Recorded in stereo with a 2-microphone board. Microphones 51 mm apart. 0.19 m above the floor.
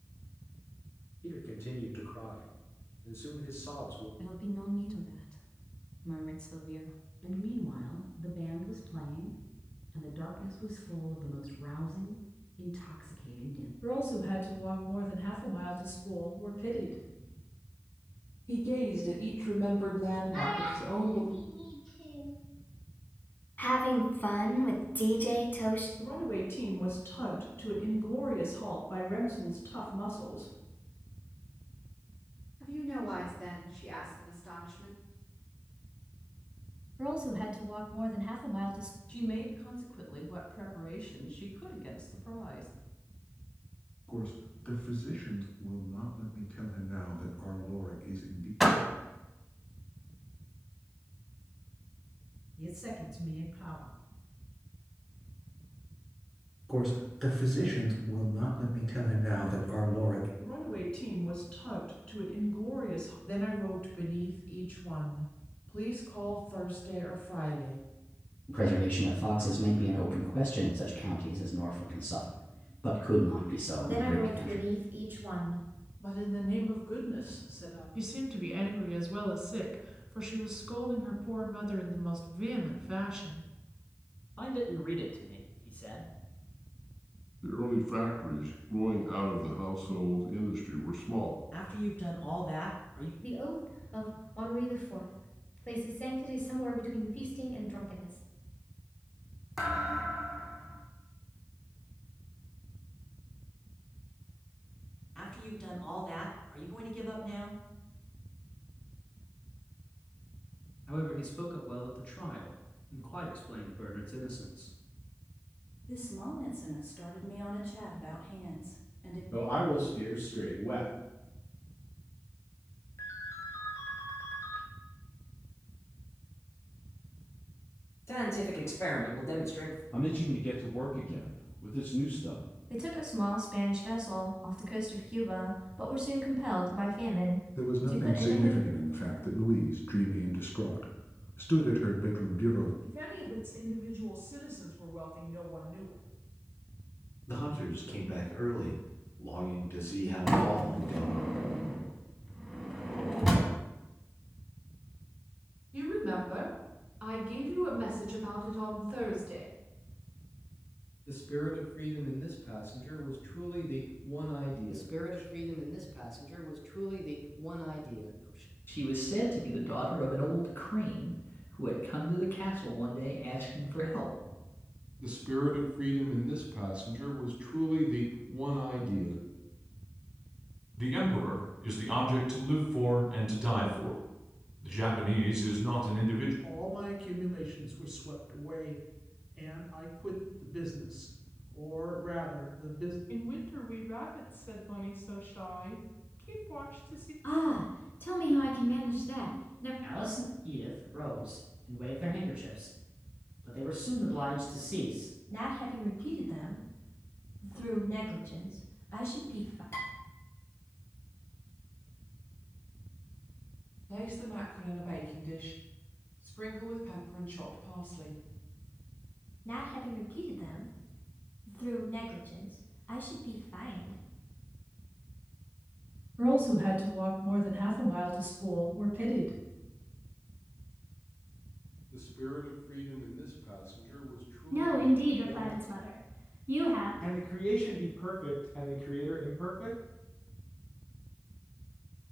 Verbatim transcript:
Peter continued to cry, and soon his sobs woke. There will be no need of that, murmured Sylvia. And meanwhile, the band was playing, and the darkness was full of the most rousing, intoxicating din. Girls who had to walk more than half a mile to school were pitied. He gazed at each remembered landmark of his own little... Having fun with D J Tosh. The runaway team was tugged to an inglorious halt by Remsen's tough muscles. Have you no eyes then? She asked in astonishment. Girls who had to walk more than half a mile to... She made consequently what preparations she could against the prize. Of course, the physicians will not let me tell her now that our Laura is indeed... He is second to me in power. Of course, the physicians will not let me tell her now that our Laura... The runaway team was tugged to an inglorious... Then I wrote beneath each one, please call Thursday or Friday. Preservation of foxes may be an open question in such counties as Norfolk and Suffolk, but could not be so. Then I wrote beneath each one. But in the name of goodness, said I. She seemed to be angry as well as sick, for she was scolding her poor mother in the most vehement fashion. Find it and read it to me, he said. The early factories growing out of the household industry were small. After you've done all that, are you... The oath of Henri the Fourth places sanctity somewhere between feasting and drunkenness. After you've done all that, are you going to give up now? However, he spoke up well at the trial, and quite explained Bernard's innocence. This small incident started me on a chat about hands, and it... Though I will steer straight west. Scientific experiment will demonstrate... I'm itching to get to work again with this new stuff. They took a small Spanish vessel off the coast of Cuba, but were soon compelled by famine. There was nothing significant in the fact that Louise, dreamy and distraught, stood at her bedroom bureau. If any of its individual citizens were wealthy, no one knew it. The hunters came back early, longing to see how the fall would go. You remember, I gave you a message about it on Thursday. The spirit of freedom in this passenger was truly the one idea. The spirit of freedom in this passenger was truly the one idea. She was said to be the daughter of an old crane who had come to the castle one day asking for help. The spirit of freedom in this passenger was truly the one idea. The emperor is the object to live for and to die for. The Japanese is not an individual. All my accumulations were swept away, and I quit the business. Or rather, the business. In winter we rabbits, said Bunny so shy. Keep watch to see. Ah, tell me how I can manage that. Now, Alice and Edith rose and waved their handkerchiefs, but they were soon obliged to cease. Not having repeated them, through negligence, I should be fine. Place the mackerel in a baking dish. Sprinkle with pepper and chopped parsley. Not having repeated them, through negligence, I should be fined. Girls who had to walk more than half a mile to school were pitied. The spirit of freedom in this passenger was true. No, indeed, replied his mother. You have. And the creation be perfect, and the creator imperfect?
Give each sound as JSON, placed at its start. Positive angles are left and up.
{"t": 1.2, "sound": "a man speaking", "side_deg": 55, "distance_m": 2.5}
{"t": 4.2, "sound": "a woman speaking", "side_deg": 20, "distance_m": 1.0}
{"t": 7.2, "sound": "a woman speaking", "side_deg": 15, "distance_m": 2.5}
{"t": 13.8, "sound": "a woman speaking", "side_deg": 55, "distance_m": 2.5}
{"t": 18.5, "sound": "a woman speaking", "side_deg": 70, "distance_m": 3.0}
{"t": 20.3, "sound": "a child speaking", "side_deg": 15, "distance_m": 3.0}
{"t": 23.6, "sound": "a woman speaking", "side_deg": 40, "distance_m": 1.3}
{"t": 26.0, "sound": "a woman speaking", "side_deg": 55, "distance_m": 2.5}
{"t": 32.6, "sound": "a woman speaking", "side_deg": 5, "distance_m": 2.5}
{"t": 37.0, "sound": "a woman speaking", "side_deg": -20, "distance_m": 1.0}
{"t": 39.1, "sound": "a woman speaking", "side_deg": 20, "distance_m": 1.0}
{"t": 44.1, "sound": "a man speaking", "side_deg": 25, "distance_m": 1.8}
{"t": 48.6, "sound": "a door slam", "side_deg": 0, "distance_m": 0.7}
{"t": 52.6, "sound": "a man speaking", "side_deg": -5, "distance_m": 3.0}
{"t": 56.7, "sound": "a man speaking", "side_deg": 0, "distance_m": 3.0}
{"t": 60.4, "sound": "a woman speaking", "side_deg": 20, "distance_m": 2.5}
{"t": 63.2, "sound": "a woman speaking", "side_deg": 35, "distance_m": 2.0}
{"t": 68.5, "sound": "a man speaking", "side_deg": 30, "distance_m": 2.0}
{"t": 73.9, "sound": "a woman speaking", "side_deg": -40, "distance_m": 2.0}
{"t": 76.0, "sound": "a woman speaking", "side_deg": 50, "distance_m": 2.5}
{"t": 78.0, "sound": "a woman speaking", "side_deg": -15, "distance_m": 1.5}
{"t": 84.4, "sound": "a man speaking", "side_deg": 30, "distance_m": 1.7}
{"t": 87.4, "sound": "a man speaking", "side_deg": 0, "distance_m": 2.0}
{"t": 91.5, "sound": "a man speaking", "side_deg": 35, "distance_m": 3.0}
{"t": 93.2, "sound": "a woman speaking", "side_deg": 30, "distance_m": 2.0}
{"t": 99.6, "sound": "a thud", "side_deg": 0, "distance_m": 1.7}
{"t": 105.2, "sound": "a man speaking", "side_deg": 15, "distance_m": 2.0}
{"t": 110.9, "sound": "a man speaking", "side_deg": 25, "distance_m": 1.6}
{"t": 115.9, "sound": "a woman speaking", "side_deg": 30, "distance_m": 3.5}
{"t": 119.3, "sound": "a man speaking", "side_deg": 50, "distance_m": 2.0}
{"t": 123.0, "sound": "a ringtone", "side_deg": 75, "distance_m": 1.2}
{"t": 128.1, "sound": "a man speaking", "side_deg": 60, "distance_m": 3.0}
{"t": 129.9, "sound": "a man speaking", "side_deg": 30, "distance_m": 2.0}
{"t": 132.7, "sound": "a woman speaking", "side_deg": -15, "distance_m": 1.3}
{"t": 137.6, "sound": "a man speaking", "side_deg": 50, "distance_m": 1.6}
{"t": 142.8, "sound": "a woman speaking", "side_deg": -40, "distance_m": 1.8}
{"t": 147.3, "sound": "a man speaking", "side_deg": 55, "distance_m": 2.5}
{"t": 150.3, "sound": "a sliding door", "side_deg": 0, "distance_m": 1.2}
{"t": 155.7, "sound": "a woman speaking", "side_deg": -25, "distance_m": 2.5}
{"t": 161.1, "sound": "a man speaking", "side_deg": 50, "distance_m": 2.0}
{"t": 164.7, "sound": "a man speaking", "side_deg": 0, "distance_m": 1.6}
{"t": 168.7, "sound": "a man speaking", "side_deg": 45, "distance_m": 2.0}
{"t": 175.0, "sound": "a man speaking", "side_deg": -25, "distance_m": 1.2}
{"t": 180.8, "sound": "a man speaking", "side_deg": -10, "distance_m": 1.7}
{"t": 186.4, "sound": "a woman speaking", "side_deg": -5, "distance_m": 1.4}
{"t": 193.1, "sound": "a woman speaking", "side_deg": 40, "distance_m": 1.7}
{"t": 197.2, "sound": "a woman speaking", "side_deg": 45, "distance_m": 1.9}
{"t": 199.8, "sound": "a man speaking", "side_deg": -15, "distance_m": 2.0}
{"t": 205.3, "sound": "a woman speaking", "side_deg": 45, "distance_m": 3.0}
{"t": 209.7, "sound": "dishes clattering", "side_deg": 55, "distance_m": 3.0}
{"t": 213.9, "sound": "a woman speaking", "side_deg": 35, "distance_m": 1.8}
{"t": 219.4, "sound": "a woman speaking", "side_deg": 35, "distance_m": 1.9}
{"t": 226.2, "sound": "a woman speaking", "side_deg": -30, "distance_m": 1.9}
{"t": 231.9, "sound": "a man speaking", "side_deg": 50, "distance_m": 2.5}
{"t": 234.5, "sound": "a woman speaking", "side_deg": -50, "distance_m": 2.0}
{"t": 237.0, "sound": "a man speaking", "side_deg": 20, "distance_m": 1.2}